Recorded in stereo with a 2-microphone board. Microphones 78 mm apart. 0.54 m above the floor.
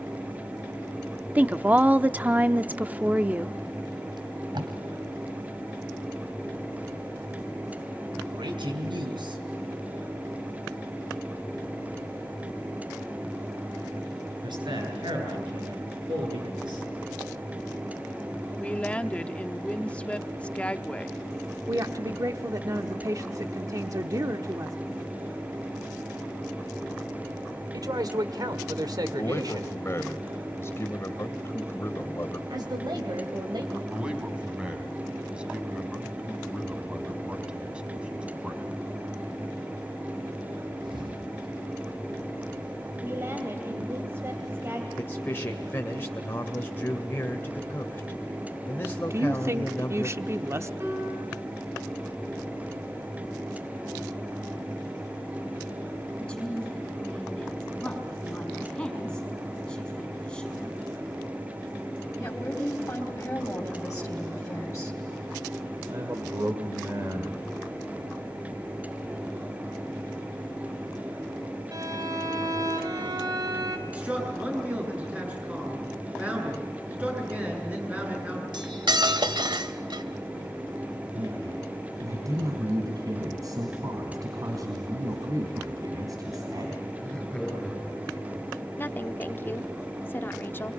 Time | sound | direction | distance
1.4 | a woman speaking | 20° right (ahead or behind) | 0.7 m
4.2 | tape being pulled | 75° right (ahead or behind) | 3 m
8.3 | a man speaking | 80° right | 5.5 m
14.4 | a man speaking | 80° right | 9.5 m
18.6 | a woman speaking | 15° left (ahead or behind) | 0.8 m
21.7 | a woman speaking | 45° right (ahead or behind) | 1.1 m
27.7 | a man speaking | 55° right (ahead or behind) | 1.9 m
29.2 | a man speaking | 35° left (ahead or behind) | 2.5 m
32.5 | a woman speaking | 65° right (ahead or behind) | 3 m
33.9 | a man speaking | 15° right (ahead or behind) | 3.5 m
40.8 | a thud | 85° right | 9.5 m
43.0 | a woman speaking | 30° right (ahead or behind) | 2.5 m
45.0 | a man speaking | 30° left (ahead or behind) | 2.0 m
49.1 | a woman speaking | 35° right (ahead or behind) | 1.1 m
50.8 | a piano | 30° right (ahead or behind) | 5.5 m
56.2 | a woman speaking | 10° left (ahead or behind) | 6 m
62.2 | a woman speaking | 35° left (ahead or behind) | 3.5 m
65.9 | a man speaking | 40° right (ahead or behind) | 2.5 m
71.7 | a violin | 55° right (ahead or behind) | 2.5 m
73.9 | a man speaking | 20° right (ahead or behind) | 9 m
78.5 | cutlery clinking | 75° right (ahead or behind) | 1.4 m
81.1 | a woman speaking | 50° right (ahead or behind) | 3.5 m
87.0 | laughter | 10° left (ahead or behind) | 9.5 m
88.8 | a woman speaking | 30° left (ahead or behind) | 0.9 m